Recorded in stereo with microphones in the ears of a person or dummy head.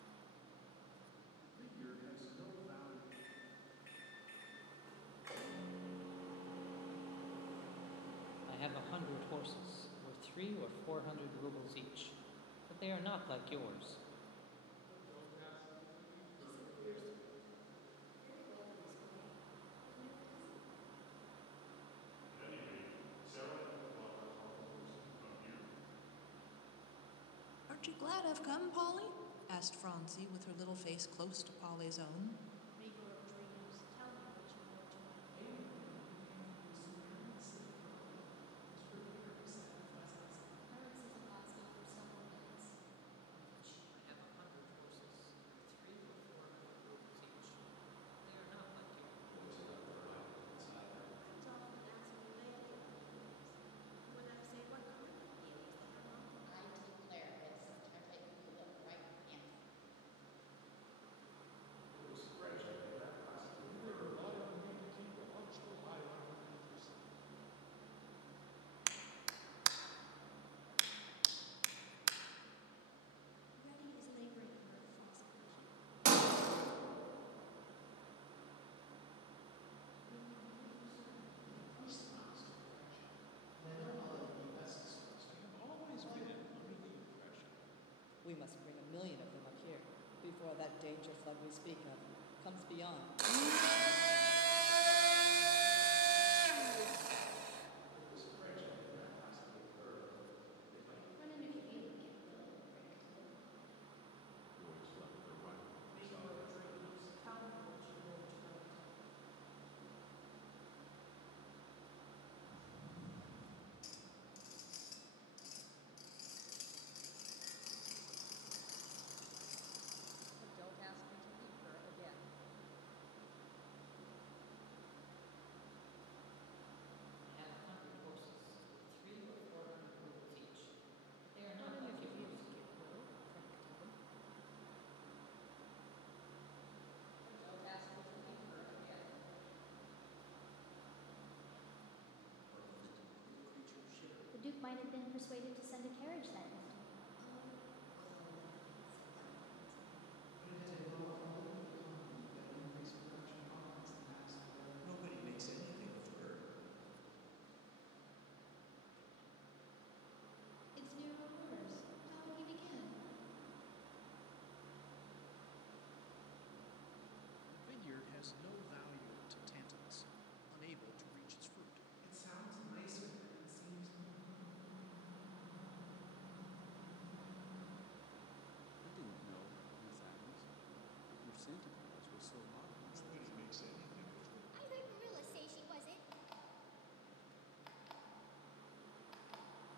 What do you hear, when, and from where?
1.4 s a man speaking: 20° right (ahead or behind), 2.5 m
3.1 s a microwave: 15° right (ahead or behind), 2.0 m
8.5 s a man speaking: 30° left (ahead or behind), 0.7 m
14.9 s a woman speaking: 15° right (ahead or behind), 3 m
16.4 s a woman speaking: 70° right (ahead or behind), 2.5 m
22.3 s a man speaking: 10° left (ahead or behind), 4.5 m
27.7 s a woman speaking: 85° left, 0.6 m
32.8 s a woman speaking: 40° right (ahead or behind), 1.4 m
35.3 s a woman speaking: 30° right (ahead or behind), 5 m
40.7 s a woman speaking: 25° right (ahead or behind), 2 m
43.9 s a man speaking: 80° right, 1.7 m
49.2 s a man speaking: 85° left, 4 m
51.2 s a woman speaking: 80° right, 1.8 m
56.5 s a woman speaking: 25° left (ahead or behind), 1.5 m
61.9 s a man speaking: 30° right (ahead or behind), 3 m
63.7 s a man speaking: 25° right (ahead or behind), 1.6 m
68.9 s a clap: 65° right (ahead or behind), 0.5 m
73.6 s a woman speaking: 75° left (ahead or behind), 1.6 m
76.0 s breaking glass: 50° right (ahead or behind), 1.2 m
80.1 s a woman speaking: 5° left (ahead or behind), 2 m
81.5 s a man speaking: 25° left (ahead or behind), 3.5 m
85.3 s a man speaking: 35° left (ahead or behind), 1.8 m
88.2 s a woman speaking: 25° left (ahead or behind), 0.7 m
93.2 s a blender: 40° right (ahead or behind), 0.6 m
98.0 s a man speaking: 30° right (ahead or behind), 4 m
101.2 s a woman speaking: 10° left (ahead or behind), 3 m
104.5 s a man speaking: 5° left (ahead or behind), 1.3 m
105.9 s a woman speaking: 15° right (ahead or behind), 2.5 m
112.4 s footsteps: 40° left (ahead or behind), 3.5 m; by 113.7 s 35° left (ahead or behind), 4 m
113.8 s a clink: 45° left (ahead or behind), 0.6 m
120.4 s a woman speaking: 20° right (ahead or behind), 0.7 m
127.2 s a man speaking: 35° right (ahead or behind), 2 m
131.6 s a woman speaking: 10° right (ahead or behind), 1.0 m
137.2 s a woman speaking: 15° left (ahead or behind), 3.5 m
142.5 s a man speaking: 80° right, 2 m
144.3 s a woman speaking: 10° left (ahead or behind), 0.9 m
147.2 s a woman speaking: 80° left, 1.5 m
150.4 s a man speaking: 35° left (ahead or behind), 4.5 m
154.8 s a man speaking: 60° right (ahead or behind), 1.8 m
160.8 s a woman speaking: 45° left (ahead or behind), 2.5 m
167.5 s a man speaking: 60° left (ahead or behind), 0.6 m
172.0 s a woman speaking: 70° left (ahead or behind), 3.5 m
174.0 s typing on a keyboard: 70° left (ahead or behind), 0.6 m
178.8 s a man speaking: 20° left (ahead or behind), 0.5 m
182.9 s a man speaking: 50° right (ahead or behind), 1.3 m
184.5 s a woman speaking: 45° right (ahead or behind), 0.8 m
186.1 s an alarm clock: 5° right (ahead or behind), 1.5 m